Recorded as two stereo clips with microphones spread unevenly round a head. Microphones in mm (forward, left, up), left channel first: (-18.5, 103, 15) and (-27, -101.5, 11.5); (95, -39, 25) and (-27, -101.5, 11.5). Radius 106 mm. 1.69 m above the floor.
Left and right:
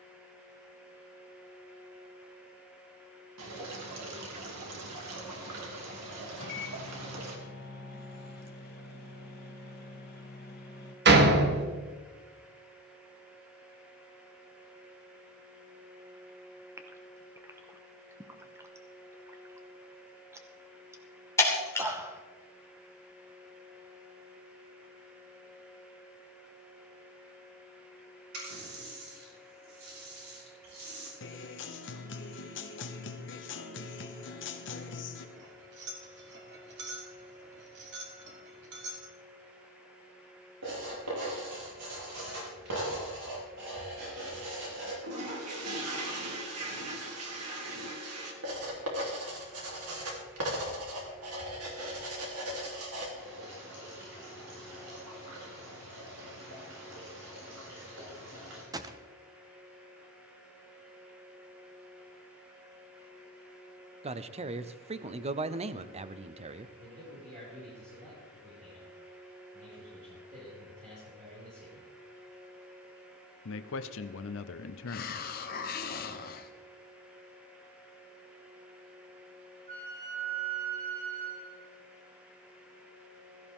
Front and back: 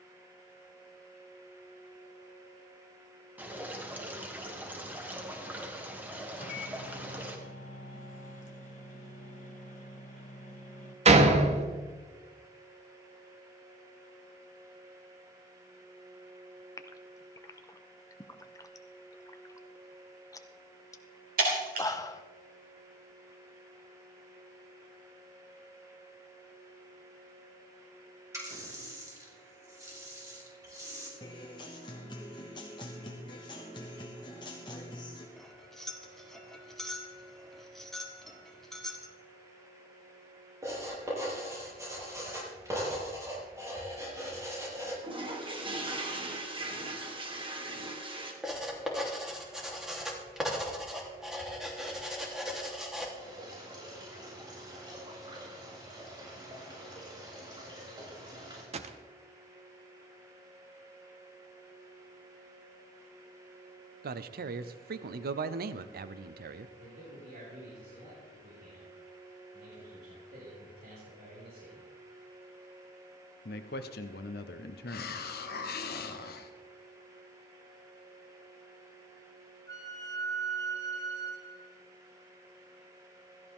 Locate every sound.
3.4 s dripping: 75° right, 2.5 m
6.4 s a microwave: 50° left, 1.3 m
11.1 s a door slam: 120° right, 1.5 m
16.8 s a gasp: 20° right, 0.8 m
21.4 s breaking glass: 165° left, 2.5 m
28.3 s a running tap: 85° right, 5 m
31.2 s a guitar: 85° left, 1.1 m
35.4 s cutlery clinking: 55° right, 2 m
40.6 s writing: 85° right, 8.5 m
45.0 s a toilet flushing: 100° right, 2.5 m
48.4 s writing: 65° right, 3.5 m
53.2 s dripping: 95° right, 7.5 m
58.7 s a gunshot: 155° right, 0.8 m
64.0 s a man speaking: 155° right, 0.7 m
66.8 s a man speaking: 140° right, 6 m
73.5 s a man speaking: 55° left, 0.6 m
74.9 s a hiss: 35° left, 0.9 m
79.7 s a flute: 35° right, 3 m